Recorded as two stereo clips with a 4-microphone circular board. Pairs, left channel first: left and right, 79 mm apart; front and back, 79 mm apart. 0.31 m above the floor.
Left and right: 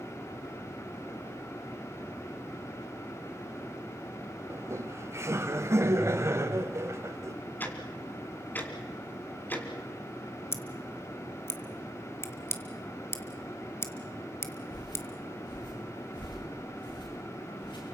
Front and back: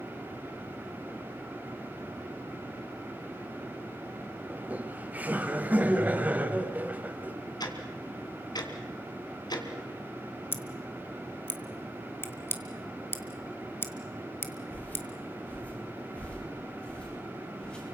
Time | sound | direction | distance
4.5 | laughter | 120° right | 1.9 m
7.6 | ticking | 25° left | 2.5 m
10.5 | scissors | 50° left | 1.5 m
14.7 | footsteps | 65° left | 8.5 m